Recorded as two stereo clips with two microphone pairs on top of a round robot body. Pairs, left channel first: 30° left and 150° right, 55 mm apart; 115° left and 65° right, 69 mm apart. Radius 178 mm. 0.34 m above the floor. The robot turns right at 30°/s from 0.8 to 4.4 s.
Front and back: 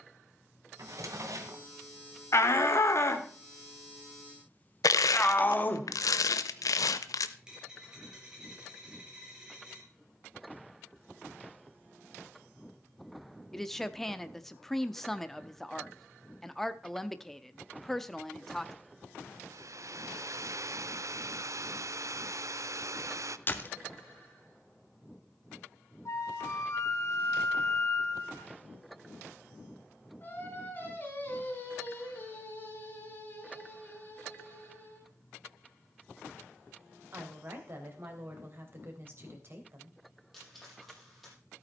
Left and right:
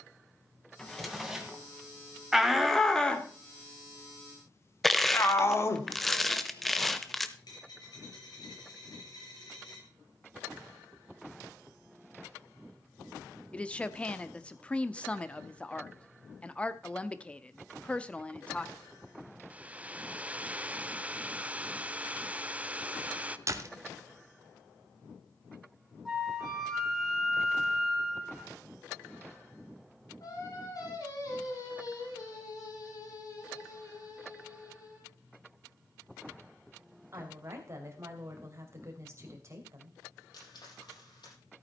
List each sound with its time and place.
0.8 s a drawer: 165° right, 2 m; by 1.6 s 140° right, 2 m
2.3 s a shout: 20° left, 1.9 m; by 5.8 s 85° left, 1.9 m
4.8 s crushing: 25° left, 0.5 m
7.4 s a dropped coin: 135° left, 6 m
13.5 s a woman speaking: 120° left, 1.0 m
19.5 s a hair dryer: 140° right, 0.6 m
23.5 s a door slam: 25° right, 1.2 m
26.1 s a flute: 25° left, 3 m
30.2 s singing: 85° left, 4.5 m
37.1 s a woman speaking: 115° right, 3.5 m
40.3 s frying: 125° left, 7.5 m